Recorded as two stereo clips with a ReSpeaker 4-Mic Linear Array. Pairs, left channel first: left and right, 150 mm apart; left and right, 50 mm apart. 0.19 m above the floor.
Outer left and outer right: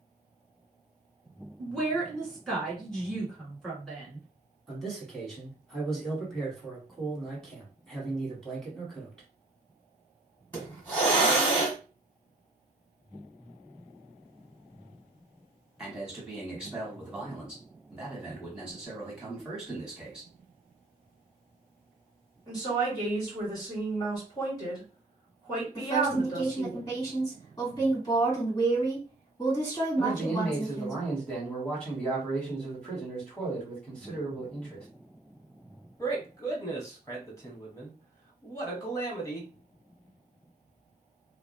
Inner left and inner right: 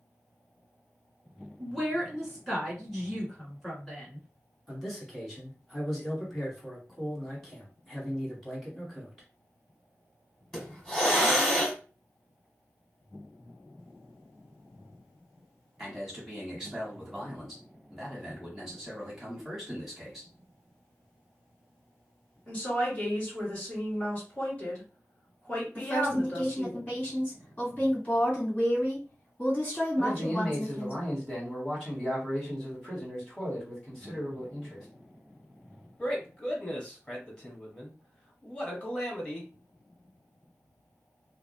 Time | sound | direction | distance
1.6 | a woman speaking | centre (ahead or behind) | 1.7 m
4.7 | a man speaking | 5° left (ahead or behind) | 1.2 m
10.5 | a hiss | 10° left (ahead or behind) | 1.1 m
15.8 | a man speaking | 5° right (ahead or behind) | 1.1 m
22.5 | a woman speaking | 25° left (ahead or behind) | 1.9 m
25.8 | a woman speaking | 25° left (ahead or behind) | 1.8 m
30.0 | a man speaking | 5° left (ahead or behind) | 1.3 m
36.0 | a man speaking | 20° left (ahead or behind) | 1.0 m